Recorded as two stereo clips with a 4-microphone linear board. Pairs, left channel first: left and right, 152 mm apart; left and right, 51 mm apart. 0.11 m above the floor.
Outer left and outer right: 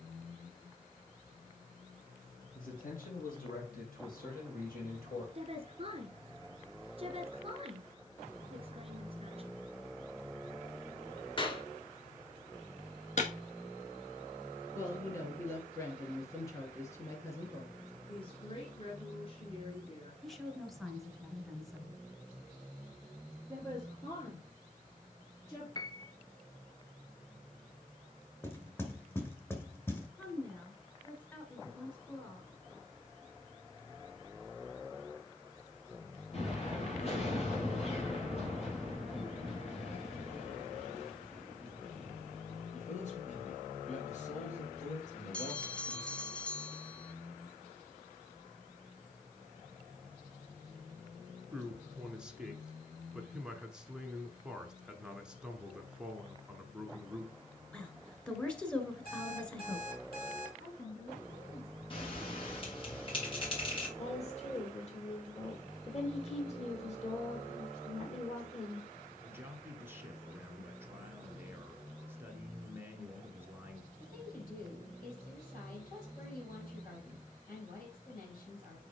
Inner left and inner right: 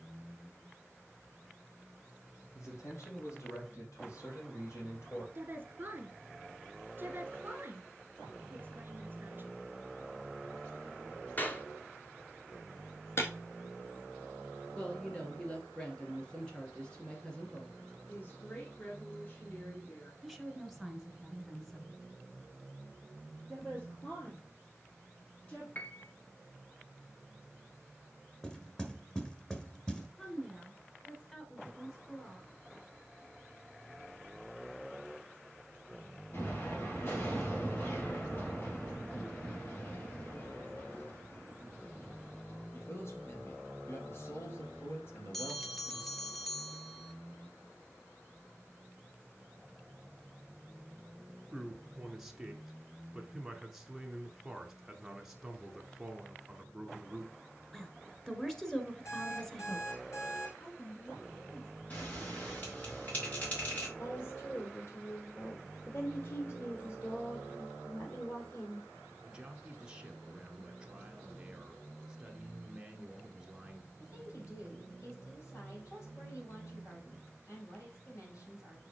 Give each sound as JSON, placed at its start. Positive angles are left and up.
{"t": 2.5, "sound": "a man speaking", "side_deg": 65, "distance_m": 3.5}
{"t": 5.3, "sound": "a woman speaking", "side_deg": -40, "distance_m": 1.6}
{"t": 11.4, "sound": "a clap", "side_deg": 35, "distance_m": 1.3}
{"t": 13.2, "sound": "breaking glass", "side_deg": 50, "distance_m": 1.3}
{"t": 14.8, "sound": "a woman speaking", "side_deg": 20, "distance_m": 2.0}
{"t": 18.1, "sound": "a woman speaking", "side_deg": 35, "distance_m": 1.8}
{"t": 20.2, "sound": "a woman speaking", "side_deg": 0, "distance_m": 1.2}
{"t": 23.5, "sound": "a woman speaking", "side_deg": 20, "distance_m": 3.0}
{"t": 25.8, "sound": "a piano", "side_deg": 30, "distance_m": 0.6}
{"t": 28.4, "sound": "knocking", "side_deg": 15, "distance_m": 1.3}
{"t": 30.2, "sound": "a woman speaking", "side_deg": 10, "distance_m": 1.2}
{"t": 36.3, "sound": "an explosion", "side_deg": 45, "distance_m": 3.0}
{"t": 42.7, "sound": "a man speaking", "side_deg": 50, "distance_m": 3.0}
{"t": 45.3, "sound": "a bell", "side_deg": 5, "distance_m": 0.9}
{"t": 51.5, "sound": "a man speaking", "side_deg": -5, "distance_m": 1.1}
{"t": 57.7, "sound": "a woman speaking", "side_deg": 5, "distance_m": 1.1}
{"t": 59.0, "sound": "an alarm clock", "side_deg": 75, "distance_m": 4.0}
{"t": 60.6, "sound": "a woman speaking", "side_deg": 70, "distance_m": 4.5}
{"t": 61.9, "sound": "a bell", "side_deg": 35, "distance_m": 3.0}
{"t": 64.0, "sound": "a woman speaking", "side_deg": 45, "distance_m": 2.5}
{"t": 69.2, "sound": "a man speaking", "side_deg": -15, "distance_m": 1.3}
{"t": 74.0, "sound": "a woman speaking", "side_deg": 70, "distance_m": 4.5}